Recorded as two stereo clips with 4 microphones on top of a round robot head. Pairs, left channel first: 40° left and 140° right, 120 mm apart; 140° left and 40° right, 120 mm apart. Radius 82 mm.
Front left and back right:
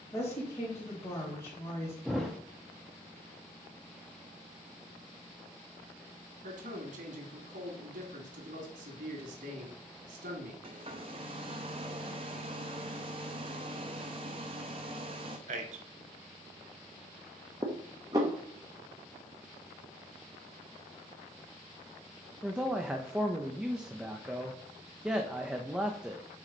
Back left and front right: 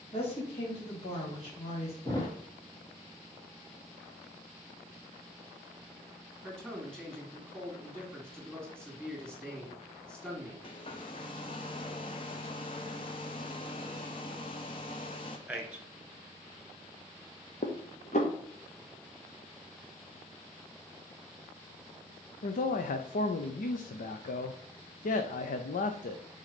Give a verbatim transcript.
Thus he came to the bar which lies there. Her tone, changing from cold indifference to the most severe disdain, stunned me. Eight. For though I had formerly used tobacco, yet I had left it,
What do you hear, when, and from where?
0.1 s a woman speaking: 100° left, 3 m
2.0 s a thud: 130° left, 1.1 m
6.4 s a man speaking: 135° right, 2.5 m
10.6 s a hair dryer: straight behind, 0.6 m
15.5 s a man speaking: 120° right, 1.8 m
17.6 s dishes clattering: 160° left, 0.9 m
22.4 s a man speaking: 135° left, 0.6 m